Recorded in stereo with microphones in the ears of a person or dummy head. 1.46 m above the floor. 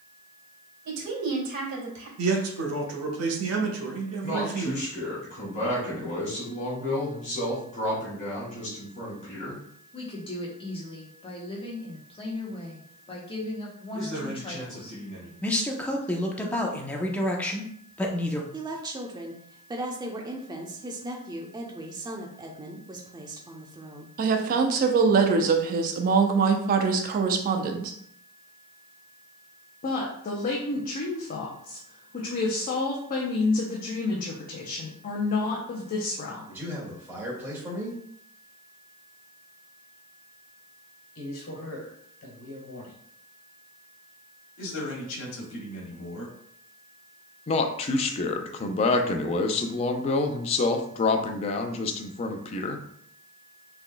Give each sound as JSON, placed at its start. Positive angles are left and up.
{"t": 0.8, "sound": "a woman speaking", "side_deg": -65, "distance_m": 2.5}
{"t": 2.2, "sound": "a man speaking", "side_deg": -85, "distance_m": 1.3}
{"t": 4.2, "sound": "a man speaking", "side_deg": 40, "distance_m": 3.0}
{"t": 9.9, "sound": "a woman speaking", "side_deg": 30, "distance_m": 1.2}
{"t": 13.9, "sound": "a man speaking", "side_deg": 5, "distance_m": 1.8}
{"t": 15.4, "sound": "a man speaking", "side_deg": 10, "distance_m": 0.8}
{"t": 18.5, "sound": "a woman speaking", "side_deg": -20, "distance_m": 0.8}
{"t": 24.2, "sound": "a woman speaking", "side_deg": -50, "distance_m": 0.7}
{"t": 29.8, "sound": "a woman speaking", "side_deg": 45, "distance_m": 0.8}
{"t": 36.5, "sound": "a man speaking", "side_deg": -10, "distance_m": 2.0}
{"t": 41.1, "sound": "a man speaking", "side_deg": 65, "distance_m": 1.8}
{"t": 44.6, "sound": "a man speaking", "side_deg": 75, "distance_m": 1.5}
{"t": 47.5, "sound": "a man speaking", "side_deg": 35, "distance_m": 0.6}